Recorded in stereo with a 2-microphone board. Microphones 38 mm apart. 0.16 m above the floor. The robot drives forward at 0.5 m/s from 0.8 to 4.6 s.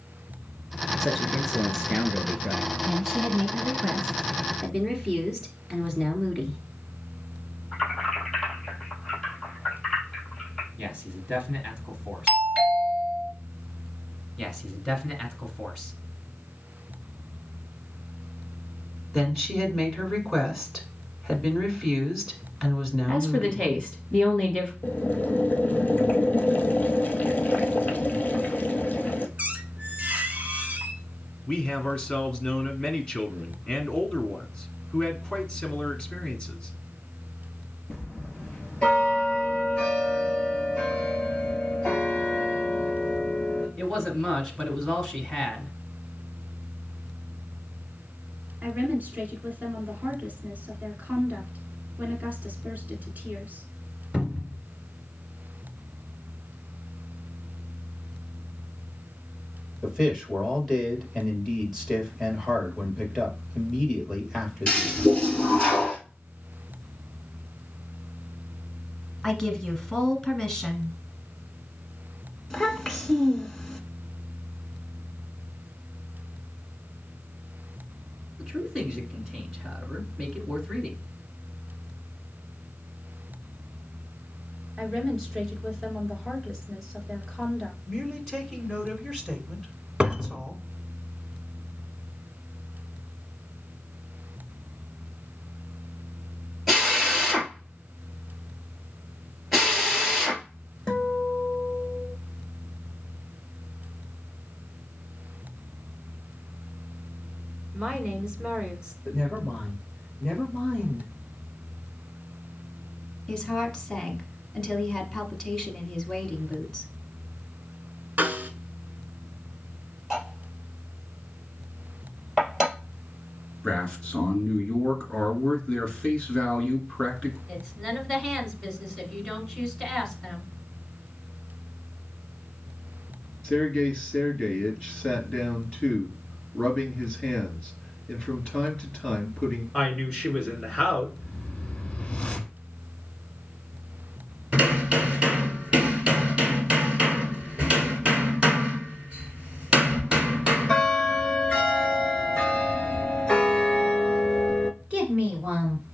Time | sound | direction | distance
1.0 | a man speaking | 5° left (ahead or behind) | 1.9 m
2.9 | a woman speaking | 10° right (ahead or behind) | 2.0 m
7.7 | keys jangling | 5° left (ahead or behind) | 3 m
10.8 | a man speaking | 15° right (ahead or behind) | 2 m
12.3 | a doorbell | 20° left (ahead or behind) | 2.5 m
14.4 | a man speaking | 5° left (ahead or behind) | 1.3 m
19.1 | a woman speaking | 5° right (ahead or behind) | 1.6 m
23.1 | a woman speaking | 25° left (ahead or behind) | 2 m
24.8 | boiling | 45° left (ahead or behind) | 0.7 m
29.4 | a squeak | 45° right (ahead or behind) | 0.6 m
31.5 | a man speaking | 20° left (ahead or behind) | 1.4 m
37.9 | a bell | 30° left (ahead or behind) | 3 m
43.8 | a man speaking | 5° left (ahead or behind) | 1.5 m
48.6 | a woman speaking | 50° right (ahead or behind) | 1.5 m
54.1 | a cupboard door | 20° right (ahead or behind) | 1.8 m
59.8 | a man speaking | centre (ahead or behind) | 3 m
64.7 | a toilet flushing | 25° left (ahead or behind) | 2 m
69.2 | a woman speaking | 10° left (ahead or behind) | 1.1 m
72.5 | a child speaking | 10° left (ahead or behind) | 0.9 m
78.4 | a man speaking | 5° right (ahead or behind) | 1.9 m
84.8 | a woman speaking | centre (ahead or behind) | 2.5 m
87.9 | a man speaking | 5° right (ahead or behind) | 1.7 m
90.0 | a cupboard door | 25° right (ahead or behind) | 0.6 m
96.7 | a drill | centre (ahead or behind) | 1.9 m
100.9 | a guitar | 15° left (ahead or behind) | 1.3 m
107.7 | a woman speaking | 15° right (ahead or behind) | 1.1 m
109.0 | a woman speaking | 5° left (ahead or behind) | 3 m
113.3 | a woman speaking | 15° left (ahead or behind) | 1.1 m
118.2 | a snare drum | 55° right (ahead or behind) | 0.6 m
120.1 | cutlery clinking | centre (ahead or behind) | 2.5 m
123.6 | a man speaking | 20° left (ahead or behind) | 2 m
127.5 | a woman speaking | 5° left (ahead or behind) | 1.5 m
133.4 | a man speaking | 25° left (ahead or behind) | 2.5 m
139.7 | a woman speaking | 5° left (ahead or behind) | 2 m
141.2 | a whoosh | 30° left (ahead or behind) | 0.7 m
144.5 | hammering | 30° right (ahead or behind) | 1.5 m
149.9 | a bell | 25° left (ahead or behind) | 0.6 m
154.9 | a woman speaking | 30° right (ahead or behind) | 1.4 m